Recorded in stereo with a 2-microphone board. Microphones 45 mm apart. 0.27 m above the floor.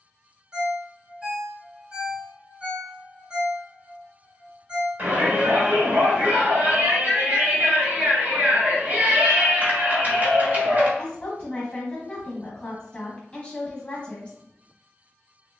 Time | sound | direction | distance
0.5 | a ringtone | 25° right (ahead or behind) | 1.1 m
5.0 | a shout | 40° right (ahead or behind) | 1.7 m
11.0 | a woman speaking | 20° left (ahead or behind) | 1.4 m